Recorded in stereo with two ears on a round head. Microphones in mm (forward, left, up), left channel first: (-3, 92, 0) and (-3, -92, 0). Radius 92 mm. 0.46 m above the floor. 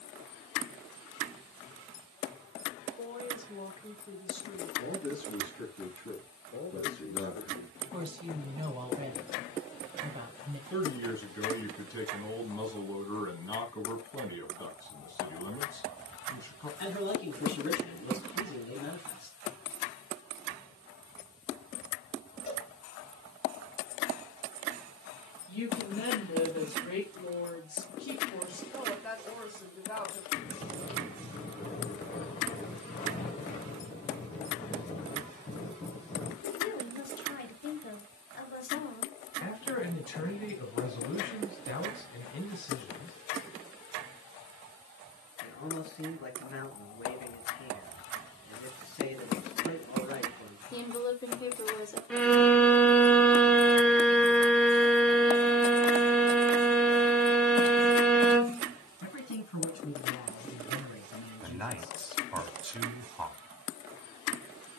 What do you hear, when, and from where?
3.0 s a woman speaking: 30° left (ahead or behind), 1.8 m
4.8 s a man speaking: 60° left (ahead or behind), 6 m
6.5 s a man speaking: 70° left (ahead or behind), 5 m
7.9 s a woman speaking: 25° right (ahead or behind), 2 m
10.7 s a man speaking: 20° left (ahead or behind), 3.5 m
16.8 s a man speaking: 50° left (ahead or behind), 4 m
22.5 s a cowbell: 35° left (ahead or behind), 4 m
25.5 s a woman speaking: 55° left (ahead or behind), 2.5 m
28.7 s a woman speaking: 5° left (ahead or behind), 3 m
30.3 s snoring: 35° left (ahead or behind), 2 m
36.4 s a woman speaking: 45° left (ahead or behind), 1.5 m
39.4 s a man speaking: 60° left (ahead or behind), 2.5 m
45.4 s a man speaking: 55° left (ahead or behind), 4.5 m
50.7 s a woman speaking: 20° left (ahead or behind), 1.1 m
52.1 s a violin: 5° left (ahead or behind), 1.2 m
59.0 s a man speaking: 75° left (ahead or behind), 5 m
61.4 s a man speaking: 5° right (ahead or behind), 1.4 m